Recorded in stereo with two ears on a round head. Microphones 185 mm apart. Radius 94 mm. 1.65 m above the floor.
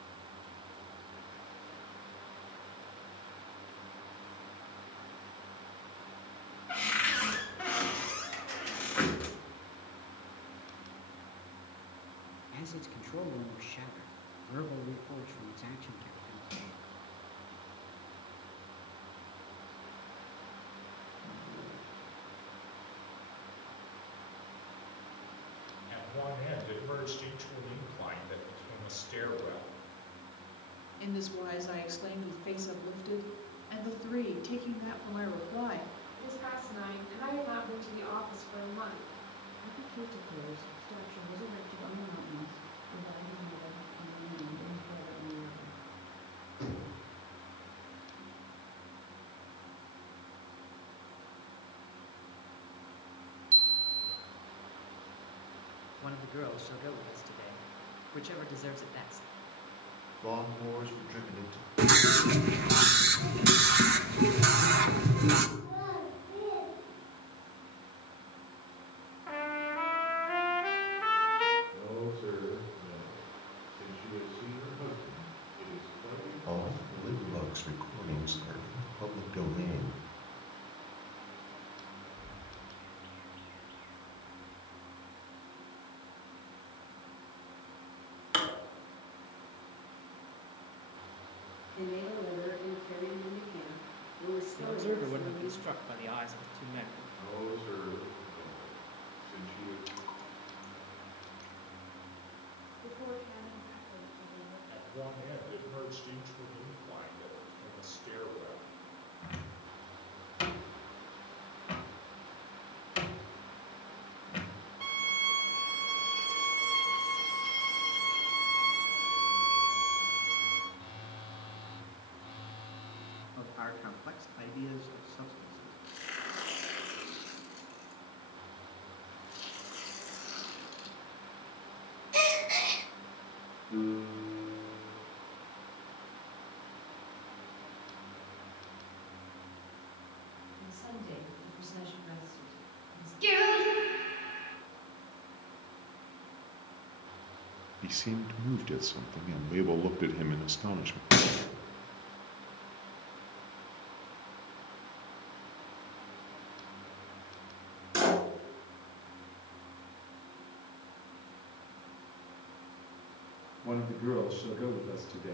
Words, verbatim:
As its control room was shattered, Verbal reforged from its action capability. At one end, it merged into an incline that became a stairwell. In this wise I exclaimed with face uplifted, and the three, taking that for my reply, "It is past nine, and I have not been to the office for a month." At the Caterpillar's statue was erected on the mountains, without his mother and remained in his brother America. One of the girls shall go with us today, whichever deserves it best. Long wars were driven into No, sir, no. Since you have seen her husband, it is quite All Livlog's recordings are in the public domain. They made a letter and carried it into camp. The observer wouldn't have been struck by the eyes of the two men. No, sir, no. Since you have... Before cannon echoed to the left. At one end, it merged into an incline that became a stairwell. Of our complex ideas of substances. On Sunday, the procession rested. And he seemed moved at something, and Mabel looked at him in astonishment. One of the girls shall go with us today.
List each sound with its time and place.
6.7 s a cupboard door: 10° left (ahead or behind), 1.0 m
8.3 s a camera shutter: 50° right (ahead or behind), 2.5 m
12.5 s a man speaking: 50° left (ahead or behind), 0.7 m
16.5 s crushing: 25° left (ahead or behind), 3.5 m
21.2 s a drawer: 40° right (ahead or behind), 2 m
25.9 s a man speaking: 50° left (ahead or behind), 3 m
31.0 s a woman speaking: 60° left (ahead or behind), 1.3 m
36.2 s a woman speaking: 65° right (ahead or behind), 4.5 m
39.6 s a woman speaking: 45° right (ahead or behind), 0.8 m
46.6 s knocking: 80° right, 3.5 m
53.5 s a chime: 40° right (ahead or behind), 1.1 m
56.0 s a man speaking: 70° left (ahead or behind), 0.8 m
60.2 s a man speaking: 10° right (ahead or behind), 1.2 m
61.8 s a scream: 45° right (ahead or behind), 0.5 m
65.6 s a child speaking: 70° right (ahead or behind), 2.5 m
69.3 s a trumpet: centre (ahead or behind), 1.3 m
71.7 s a man speaking: 45° right (ahead or behind), 3 m
76.5 s a man speaking: 10° right (ahead or behind), 1.3 m
82.2 s a bird: 45° right (ahead or behind), 1.3 m
88.3 s dishes clattering: 45° right (ahead or behind), 1.9 m
91.8 s a woman speaking: 40° left (ahead or behind), 1.8 m
94.6 s a man speaking: 30° right (ahead or behind), 0.8 m
97.1 s a man speaking: 10° left (ahead or behind), 5 m
99.9 s a splash: 35° left (ahead or behind), 0.8 m
102.8 s a woman speaking: 35° right (ahead or behind), 3.5 m
104.7 s a man speaking: 25° right (ahead or behind), 3 m
109.2 s a cupboard door: 25° left (ahead or behind), 1.1 m
114.8 s a violin: 75° right (ahead or behind), 1.8 m
120.7 s a phone buzzing: 25° left (ahead or behind), 0.7 m
123.4 s a man speaking: 70° left (ahead or behind), 0.8 m
125.8 s tearing paper: 60° left (ahead or behind), 2.5 m
132.1 s a gasp: 45° right (ahead or behind), 1.1 m
133.7 s a piano: 25° right (ahead or behind), 4 m
140.6 s a woman speaking: 75° right (ahead or behind), 4 m
143.2 s singing: 35° right (ahead or behind), 2.5 m
147.8 s a man speaking: 35° right (ahead or behind), 0.5 m
151.1 s a gunshot: 50° left (ahead or behind), 0.5 m
157.9 s a door slam: 25° right (ahead or behind), 3 m
163.6 s a man speaking: 5° right (ahead or behind), 4.5 m